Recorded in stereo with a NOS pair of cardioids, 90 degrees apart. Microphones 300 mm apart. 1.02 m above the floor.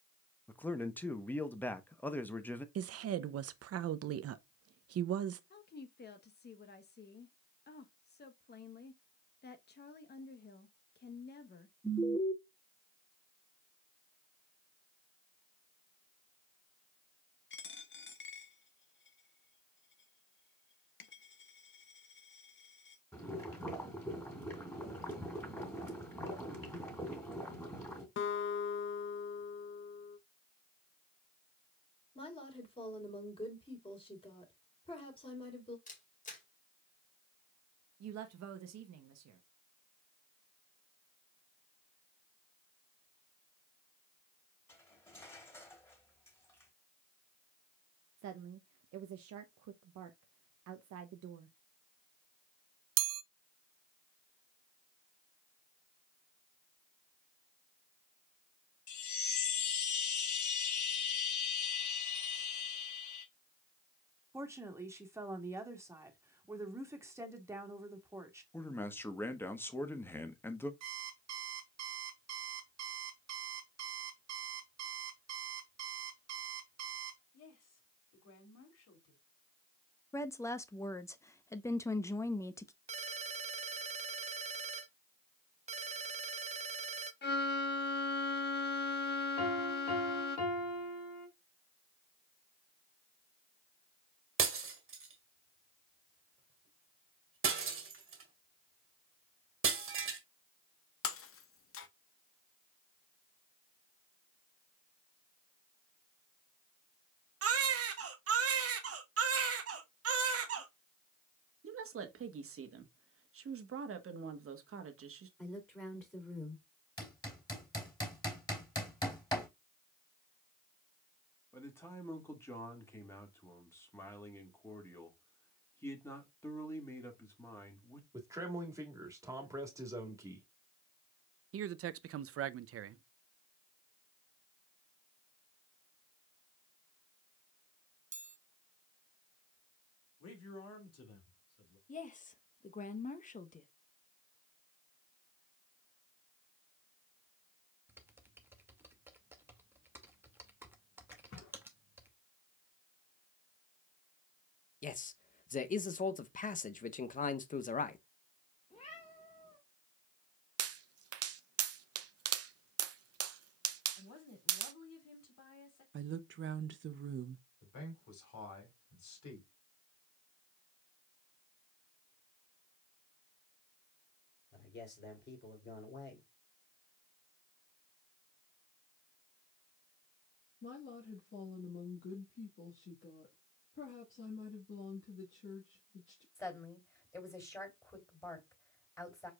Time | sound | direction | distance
0.5 | a man speaking | 5° left | 0.8 m
2.8 | a woman speaking | 55° right | 0.6 m
5.5 | a woman speaking | 35° left | 1.0 m
11.8 | an alarm | 5° left | 3 m
17.5 | a dropped coin | 40° left | 0.9 m
23.1 | boiling | 10° left | 3 m
28.2 | a guitar | 40° left | 0.6 m
32.1 | a woman speaking | 20° left | 3 m
35.9 | a camera shutter | 25° left | 1.9 m
38.0 | a woman speaking | 60° right | 1.1 m
44.7 | cutlery clinking | 10° left | 3 m
48.2 | a woman speaking | 70° right | 0.7 m
53.0 | a chime | 55° right | 0.6 m
58.9 | a chime | 70° left | 1.2 m
64.3 | a woman speaking | 10° right | 1.9 m
68.5 | a man speaking | 5° left | 1.1 m
70.8 | an alarm clock | 65° right | 1.6 m
77.3 | a woman speaking | 60° left | 2.5 m
80.1 | a woman speaking | 10° left | 0.7 m
82.9 | a ringtone | 25° right | 0.8 m
87.2 | a violin | 35° left | 1.1 m
89.4 | a piano | 70° left | 2 m
94.4 | breaking glass | 45° right | 1.8 m
101.0 | breaking glass | 50° left | 0.8 m
107.4 | a baby crying | 55° right | 1.1 m
111.6 | a woman speaking | 45° right | 1.3 m
115.4 | a woman speaking | 5° left | 3 m
117.0 | hammering | 15° left | 3 m
121.5 | a man speaking | 10° left | 1.9 m
128.1 | a man speaking | 10° right | 2 m
131.5 | a man speaking | 50° right | 0.6 m
138.1 | a chime | 25° right | 0.7 m
140.2 | a man speaking | 55° left | 2.5 m
141.9 | a woman speaking | 25° left | 0.9 m
147.9 | typing on a keyboard | 5° right | 1.0 m
151.1 | a splash | 45° left | 1.8 m
154.8 | a man speaking | 25° left | 0.7 m
158.7 | a cat meowing | 20° left | 2.5 m
160.6 | a pop | 55° right | 0.7 m
164.0 | a woman speaking | 55° left | 3 m
165.9 | a woman speaking | 40° right | 0.6 m
167.6 | a man speaking | 70° left | 3 m
174.5 | a man speaking | 35° left | 2.5 m
180.6 | a woman speaking | 40° left | 1.6 m
186.3 | a woman speaking | 10° left | 3 m